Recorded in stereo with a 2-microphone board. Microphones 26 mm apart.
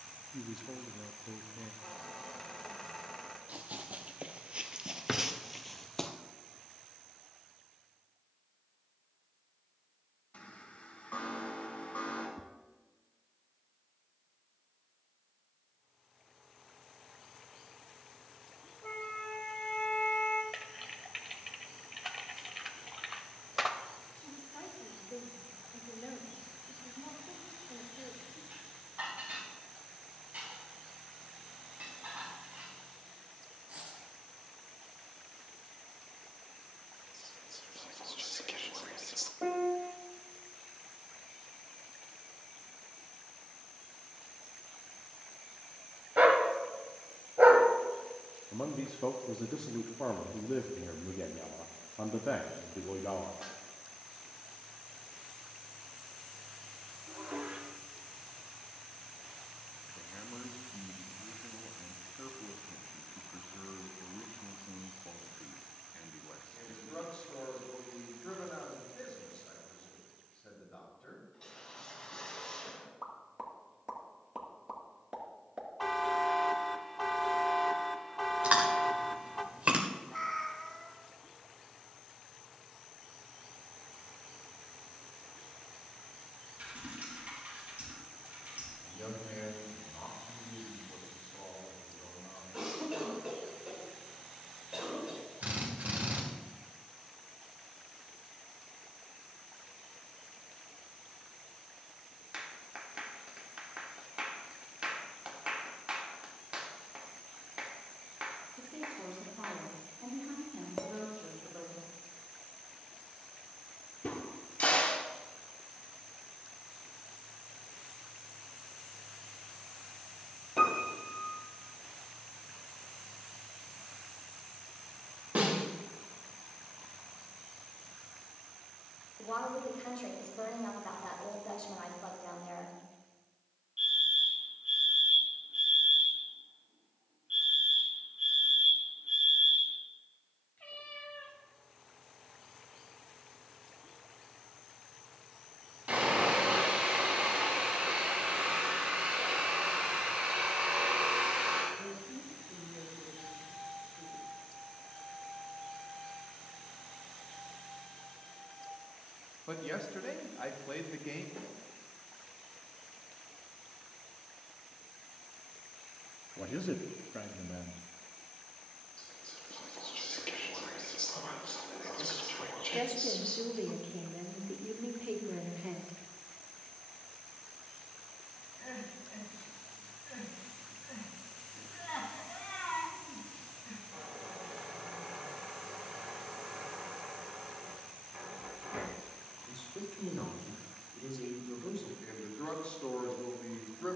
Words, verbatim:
입이 서울이라 더울게. Among these folk was a dissolute farmer who lived near Muyanyawa, on the bank of the Oigawa. The hammers need occasional and careful attention to preserve original chain quality and elasticity. And the drugstore will be driven out of business, I presume, said the doctor. The young man could not believe what he saw with his own eyes. The state stores had followed, and behind him the roadsters were loading. The Waterloo country is burning up about that old Dutchman I plugged down there. But yesterday, I played the game. What is it? Cried the man. Just then Sylvia came in with the evening paper in her hand. In strict terminology, it is a reversal. And the drugstores will be driven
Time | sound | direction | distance
0.3 | a man speaking | 15° right (ahead or behind) | 0.6 m
1.8 | a squeak | 15° left (ahead or behind) | 1.1 m
3.5 | running footsteps | 55° right (ahead or behind) | 1.2 m
5.1 | a drawer | centre (ahead or behind) | 1.0 m
10.3 | a chime | 70° left (ahead or behind) | 2 m
12.4 | tapping | 35° right (ahead or behind) | 0.5 m
18.8 | a flute | 50° left (ahead or behind) | 1.1 m
20.5 | typing on a keyboard | 5° right (ahead or behind) | 0.8 m
24.1 | a woman speaking | 70° left (ahead or behind) | 2 m
28.5 | dishes clattering | 75° right (ahead or behind) | 4.5 m
33.7 | a dropped coin | 90° right | 4 m
37.1 | whispering | centre (ahead or behind) | 0.8 m
39.4 | a piano | 20° right (ahead or behind) | 0.8 m
46.2 | a dog barking | 75° right (ahead or behind) | 1.4 m
48.5 | a man speaking | 30° left (ahead or behind) | 0.8 m
53.4 | a snare drum | 30° right (ahead or behind) | 1.8 m
57.1 | dishes clattering | 55° right (ahead or behind) | 0.9 m
60.0 | a man speaking | 35° left (ahead or behind) | 1.0 m
66.5 | a man speaking | 35° left (ahead or behind) | 4 m
71.3 | a whoosh | 30° left (ahead or behind) | 2.0 m
73.0 | a pop | 45° right (ahead or behind) | 1.6 m
75.8 | a buzzer | 5° left (ahead or behind) | 0.7 m
78.4 | chewing | 55° right (ahead or behind) | 1.1 m
80.1 | a cat meowing | 15° left (ahead or behind) | 0.8 m
86.5 | typing on a keyboard | 80° right | 5 m
88.8 | a man speaking | 50° left (ahead or behind) | 6 m
92.5 | a cough | 25° right (ahead or behind) | 6 m
95.4 | a drill | 75° right (ahead or behind) | 2 m
102.3 | a clap | 40° right (ahead or behind) | 1.6 m
108.6 | a woman speaking | 60° right (ahead or behind) | 2.0 m
110.8 | a clink | 15° left (ahead or behind) | 0.6 m
114.0 | a crack | 70° left (ahead or behind) | 1.2 m
120.6 | a piano | 15° left (ahead or behind) | 3 m
125.3 | a snare drum | 80° right | 2 m
129.2 | a woman speaking | 40° left (ahead or behind) | 3 m
133.8 | a fire alarm | 35° right (ahead or behind) | 3.5 m
140.6 | a cat meowing | 75° left (ahead or behind) | 2 m
145.9 | sawing | 85° right | 4 m
151.7 | a woman speaking | 65° right (ahead or behind) | 6 m
153.2 | a violin | 50° left (ahead or behind) | 1.2 m
159.5 | a man speaking | 25° left (ahead or behind) | 1.2 m
161.4 | a snare drum | 45° right (ahead or behind) | 2 m
166.4 | a man speaking | 45° left (ahead or behind) | 0.9 m
169.0 | whispering | 40° left (ahead or behind) | 1.1 m
172.7 | a woman speaking | 60° right (ahead or behind) | 1.3 m
178.6 | crying | 75° left (ahead or behind) | 3 m
183.9 | a squeak | 75° right (ahead or behind) | 3.5 m
189.5 | a man speaking | 5° left (ahead or behind) | 3.5 m
192.0 | a man speaking | 50° left (ahead or behind) | 1.9 m